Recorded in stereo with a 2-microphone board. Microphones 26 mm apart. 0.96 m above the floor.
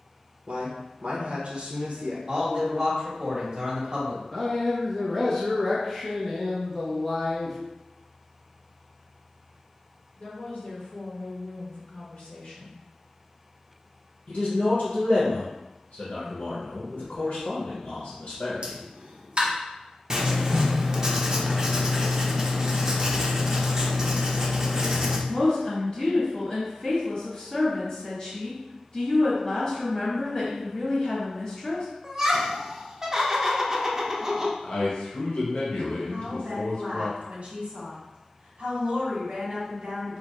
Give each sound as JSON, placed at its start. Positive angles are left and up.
{"t": 0.5, "sound": "a man speaking", "side_deg": -45, "distance_m": 0.8}
{"t": 2.3, "sound": "a man speaking", "side_deg": -30, "distance_m": 1.2}
{"t": 4.3, "sound": "a man speaking", "side_deg": 20, "distance_m": 0.6}
{"t": 10.2, "sound": "a woman speaking", "side_deg": 45, "distance_m": 1.2}
{"t": 14.3, "sound": "a man speaking", "side_deg": 55, "distance_m": 1.0}
{"t": 18.6, "sound": "a pop", "side_deg": -45, "distance_m": 0.7}
{"t": 20.1, "sound": "writing", "side_deg": -25, "distance_m": 0.5}
{"t": 25.3, "sound": "a woman speaking", "side_deg": 25, "distance_m": 1.4}
{"t": 32.0, "sound": "laughter", "side_deg": -20, "distance_m": 0.7}
{"t": 34.6, "sound": "a man speaking", "side_deg": 45, "distance_m": 0.9}
{"t": 36.1, "sound": "a woman speaking", "side_deg": -55, "distance_m": 1.2}